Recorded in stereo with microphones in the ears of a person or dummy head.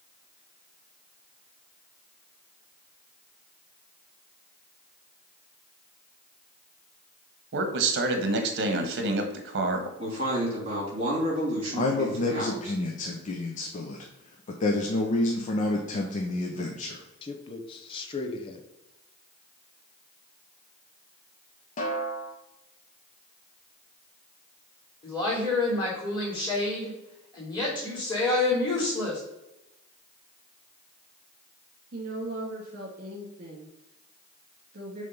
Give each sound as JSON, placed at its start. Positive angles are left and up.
{"t": 7.5, "sound": "a man speaking", "side_deg": -65, "distance_m": 1.3}
{"t": 10.0, "sound": "a man speaking", "side_deg": -35, "distance_m": 3.0}
{"t": 11.7, "sound": "a man speaking", "side_deg": 40, "distance_m": 0.8}
{"t": 17.2, "sound": "a man speaking", "side_deg": 30, "distance_m": 1.1}
{"t": 21.8, "sound": "a snare drum", "side_deg": 45, "distance_m": 1.6}
{"t": 25.0, "sound": "a woman speaking", "side_deg": 20, "distance_m": 3.5}
{"t": 31.9, "sound": "a woman speaking", "side_deg": -50, "distance_m": 2.5}